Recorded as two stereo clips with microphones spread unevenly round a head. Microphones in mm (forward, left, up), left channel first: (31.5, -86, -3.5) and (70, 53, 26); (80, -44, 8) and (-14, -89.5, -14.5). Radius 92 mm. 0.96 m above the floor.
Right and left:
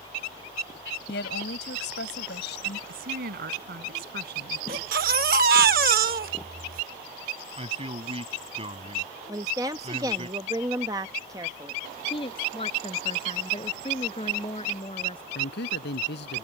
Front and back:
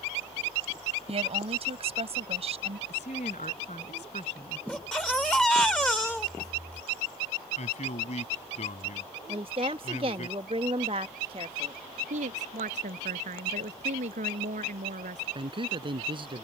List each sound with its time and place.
1.1 s a woman speaking: 130° right
2.9 s a woman speaking: 70° left
4.7 s a baby crying: 105° left
7.6 s a man speaking: 25° left
9.3 s a woman speaking: 150° left
12.1 s a woman speaking: 170° right
15.3 s a man speaking: 115° right